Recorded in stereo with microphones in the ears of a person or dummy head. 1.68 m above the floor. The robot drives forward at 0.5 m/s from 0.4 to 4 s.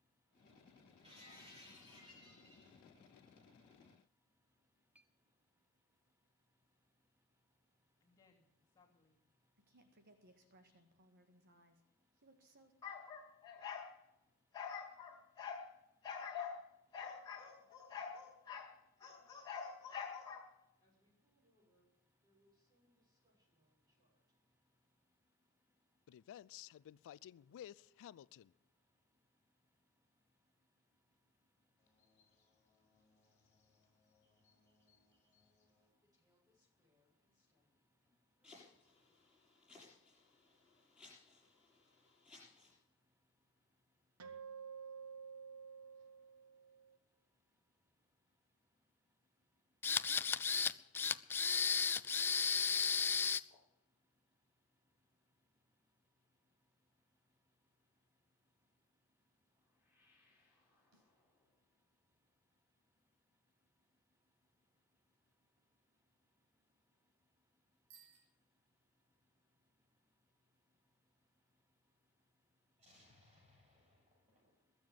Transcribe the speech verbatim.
Dead, subtly. I can't forget the expression in Paul Irving's eyes. He looked so... But events had been fighting with Hamilton.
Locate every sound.
1.0 s breaking glass: 30° right (ahead or behind), 5 m; by 2.8 s 25° right (ahead or behind), 6 m
5.0 s a clink: 5° right (ahead or behind), 0.8 m
8.0 s a woman speaking: 15° left (ahead or behind), 2.5 m
9.6 s a woman speaking: 55° right (ahead or behind), 2.0 m
12.8 s a dog barking: 15° left (ahead or behind), 2.5 m
20.8 s a woman speaking: 20° right (ahead or behind), 6.5 m
26.1 s a man speaking: 70° left (ahead or behind), 0.6 m
31.8 s a bird: 15° left (ahead or behind), 6.5 m
36.0 s a woman speaking: 20° right (ahead or behind), 7.5 m
38.4 s chopping: 5° right (ahead or behind), 7 m
44.2 s a guitar: 80° right, 1.2 m
49.8 s a drill: 10° left (ahead or behind), 0.6 m
53.5 s a pop: 15° left (ahead or behind), 8.5 m
59.5 s a whoosh: 15° right (ahead or behind), 4 m
60.9 s a snare drum: 70° right (ahead or behind), 3.5 m
67.9 s a bicycle bell: 65° right (ahead or behind), 3.5 m
72.8 s an explosion: 35° right (ahead or behind), 7.5 m